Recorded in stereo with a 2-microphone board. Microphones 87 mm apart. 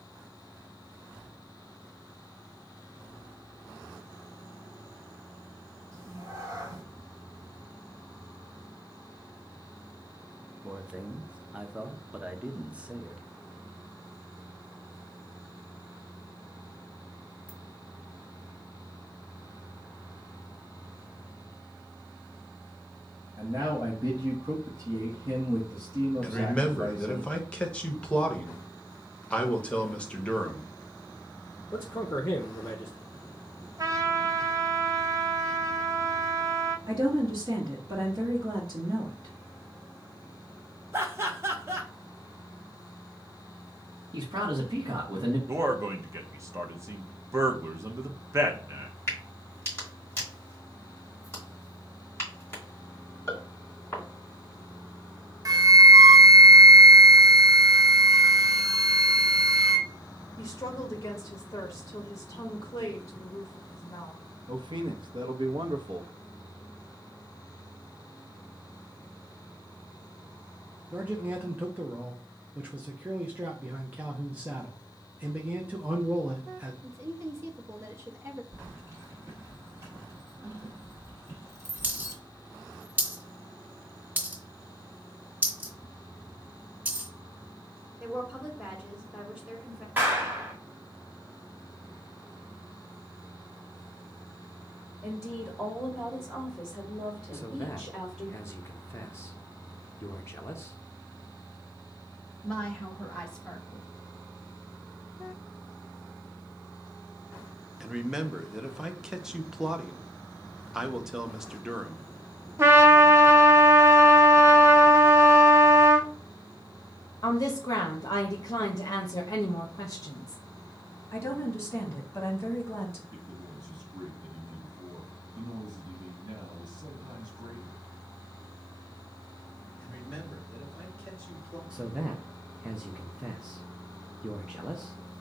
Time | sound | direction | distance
5.9 | a cat meowing | 40° right (ahead or behind) | 1.4 m
10.6 | a man speaking | 15° right (ahead or behind) | 0.5 m
17.5 | a ringtone | 15° left (ahead or behind) | 2 m
23.4 | a man speaking | 35° right (ahead or behind) | 0.9 m
26.2 | a man speaking | 15° left (ahead or behind) | 0.8 m
31.7 | a man speaking | 30° left (ahead or behind) | 0.6 m
33.8 | a trumpet | 40° right (ahead or behind) | 0.7 m
36.9 | a woman speaking | 60° right (ahead or behind) | 1.0 m
40.9 | laughter | 30° right (ahead or behind) | 0.9 m
44.1 | a man speaking | 60° right (ahead or behind) | 0.9 m
45.5 | a man speaking | 35° right (ahead or behind) | 0.6 m
49.1 | a crack | 25° left (ahead or behind) | 2 m
55.5 | a flute | 45° right (ahead or behind) | 0.5 m
60.4 | a woman speaking | 40° left (ahead or behind) | 0.8 m
64.5 | a man speaking | 65° right (ahead or behind) | 0.7 m
70.9 | a man speaking | 20° right (ahead or behind) | 0.6 m
76.8 | a woman speaking | 30° right (ahead or behind) | 0.9 m
78.5 | keys jangling | 35° right (ahead or behind) | 1.1 m
81.8 | a dropped coin | 20° right (ahead or behind) | 1.0 m
88.0 | a woman speaking | 10° right (ahead or behind) | 2.5 m
90.0 | a clap | 20° right (ahead or behind) | 1.5 m
95.0 | a woman speaking | 5° right (ahead or behind) | 2 m
97.3 | a man speaking | 30° left (ahead or behind) | 0.6 m
102.4 | a woman speaking | 10° left (ahead or behind) | 1.5 m
107.8 | a man speaking | 5° right (ahead or behind) | 0.6 m
112.6 | a trumpet | 30° right (ahead or behind) | 0.6 m
117.2 | a woman speaking | 45° left (ahead or behind) | 0.7 m
121.1 | a woman speaking | 30° left (ahead or behind) | 1.3 m
123.1 | a man speaking | 55° right (ahead or behind) | 1.3 m
129.8 | a man speaking | 15° left (ahead or behind) | 1.9 m
131.7 | a man speaking | 10° right (ahead or behind) | 0.5 m